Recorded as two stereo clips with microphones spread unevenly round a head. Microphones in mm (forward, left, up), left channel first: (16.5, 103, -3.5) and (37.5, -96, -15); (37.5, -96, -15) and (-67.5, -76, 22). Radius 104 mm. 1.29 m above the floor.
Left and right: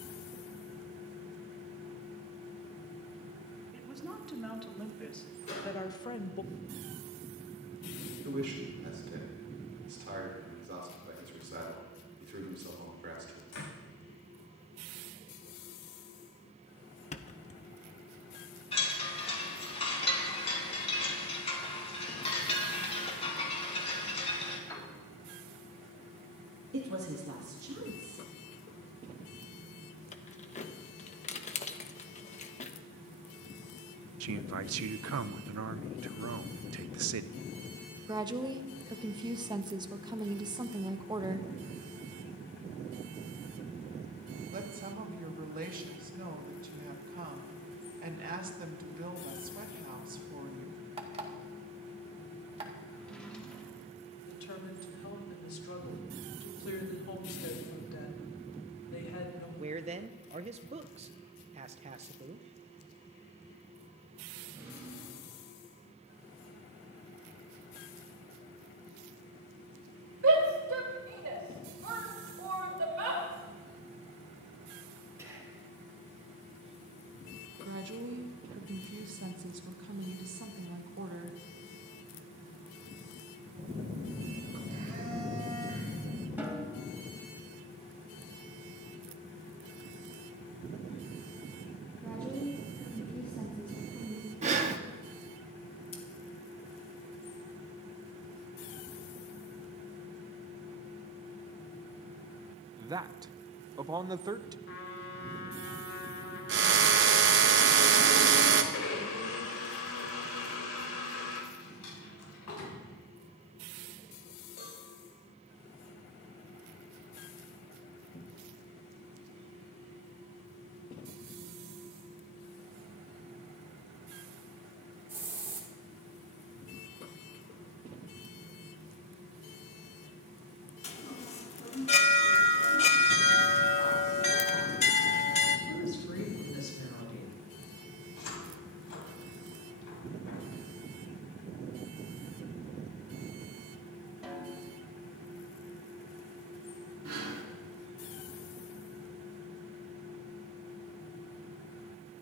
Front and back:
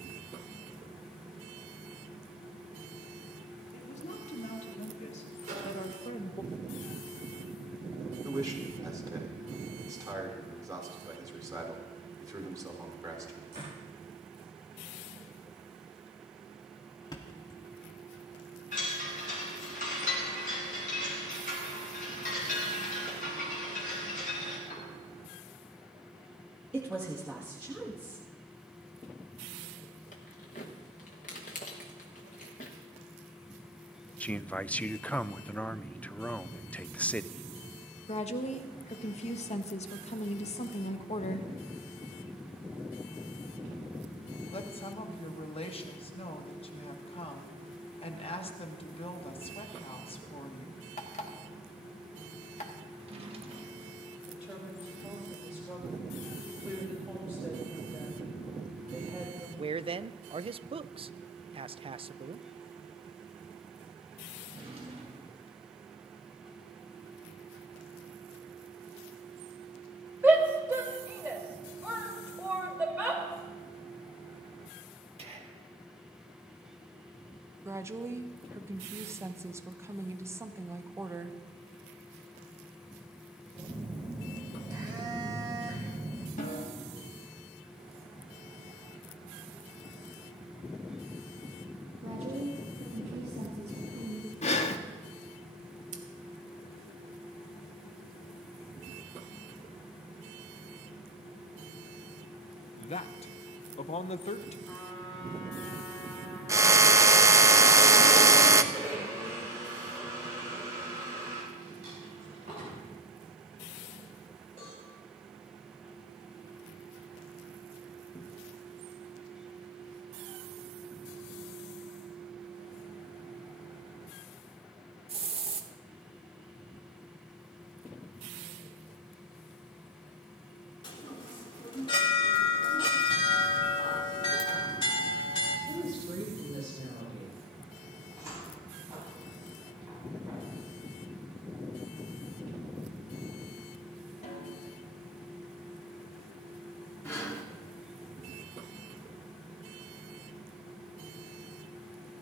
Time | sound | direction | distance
3.7 | a woman speaking | 5° left | 3 m
5.4 | a microwave | 155° left | 4.5 m
8.2 | a man speaking | 130° right | 4 m
13.5 | a door slam | 105° left | 7.5 m
17.1 | a thud | 65° left | 0.8 m
18.7 | a chime | 40° left | 3 m
24.7 | a piano | 20° left | 4 m
26.7 | a woman speaking | 110° right | 1.8 m
30.1 | keys jangling | 40° left | 1.0 m
34.2 | a man speaking | 80° right | 0.5 m
38.1 | a woman speaking | 15° right | 1.0 m
44.5 | a woman speaking | 35° right | 1.8 m
51.0 | an alarm clock | 20° right | 1.8 m
52.9 | a drawer | straight behind | 1.6 m
54.3 | a woman speaking | 80° left | 2.5 m
59.6 | a man speaking | 145° right | 0.6 m
64.4 | a drawer | 160° right | 6 m
70.2 | a shout | 115° right | 3 m
75.2 | whispering | 160° right | 3 m
77.7 | a woman speaking | 120° right | 1.3 m
83.5 | a phone buzzing | 140° right | 3.5 m
86.4 | a snare drum | straight ahead | 2.5 m
92.0 | a woman speaking | straight behind | 2 m
94.4 | breathing | 35° right | 1.0 m
95.9 | scissors | 160° left | 1.4 m
102.8 | a man speaking | 10° right | 0.5 m
104.7 | a trumpet | 60° left | 1.3 m
106.5 | a drill | 125° right | 1.1 m
108.7 | a blender | 90° left | 3.5 m
111.5 | a drawer | 115° left | 7.5 m
114.6 | a cowbell | 55° left | 6 m
118.1 | a cupboard door | 30° left | 1.0 m
125.1 | a hiss | 165° right | 1.3 m
130.8 | a chime | 55° left | 1.1 m
135.7 | a woman speaking | 120° left | 5.5 m
138.2 | a cupboard door | 100° left | 3 m
144.2 | a snare drum | 5° left | 4.5 m
147.0 | breathing | 80° right | 2.5 m